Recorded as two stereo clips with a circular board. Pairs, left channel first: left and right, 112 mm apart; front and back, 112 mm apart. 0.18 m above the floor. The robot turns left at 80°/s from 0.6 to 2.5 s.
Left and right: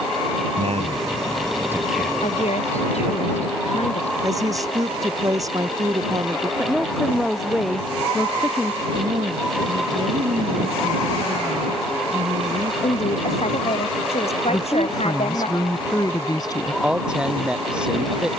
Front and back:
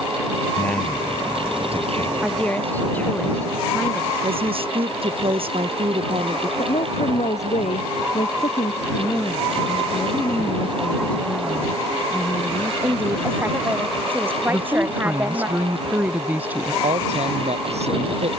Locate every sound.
0.6 s a man speaking: 70° right; by 2.1 s 170° left
2.2 s a woman speaking: 100° left; by 4.1 s 75° left
4.2 s a woman speaking: 150° right
6.6 s a woman speaking: straight ahead
9.0 s a woman speaking: 80° right
12.8 s a woman speaking: 105° left
14.5 s a woman speaking: 115° left
16.8 s a man speaking: 170° right